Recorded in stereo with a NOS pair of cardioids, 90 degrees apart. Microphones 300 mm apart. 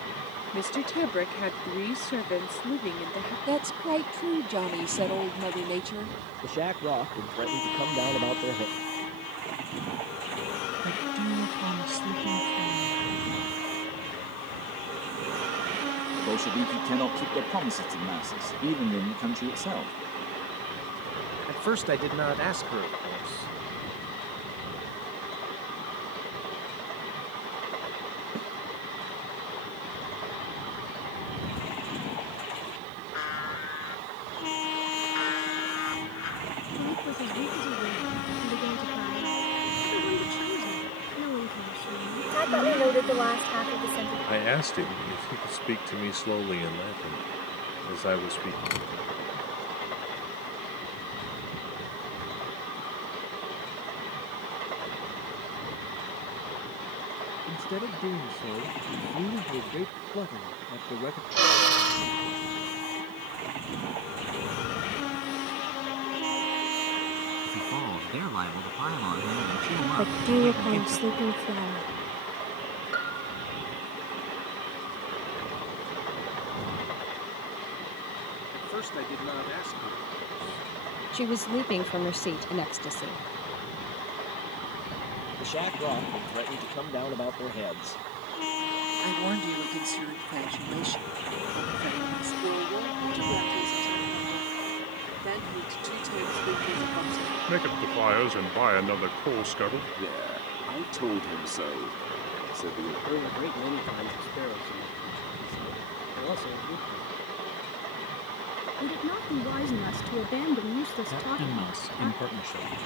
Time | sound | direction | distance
0.5 | a woman speaking | 35° left | ?
3.5 | a woman speaking | 15° right | ?
6.4 | a man speaking | 25° right | ?
10.8 | a woman speaking | 50° right | ?
16.2 | a man speaking | 10° right | ?
21.5 | a man speaking | 50° right | ?
28.4 | a snare drum | 55° right | ?
33.1 | a buzzer | 60° left | ?
36.8 | a woman speaking | 70° left | ?
42.3 | a woman speaking | 5° left | ?
44.3 | a man speaking | 35° left | ?
48.6 | a door slam | 55° left | ?
57.5 | a man speaking | 30° left | ?
61.3 | a drill | 55° right | ?
67.5 | a man speaking | 65° right | ?
70.0 | a woman speaking | 25° right | ?
72.9 | a piano | 40° right | ?
78.5 | a man speaking | 55° left | ?
81.1 | a woman speaking | 20° left | ?
85.4 | a man speaking | 20° left | ?
89.0 | a woman speaking | 45° right | ?
92.4 | a woman speaking | 50° right | ?
97.5 | a man speaking | 45° right | ?
99.9 | a man speaking | 10° right | ?
103.1 | a man speaking | 65° left | ?
108.8 | a woman speaking | 40° left | ?
111.1 | a man speaking | 50° left | ?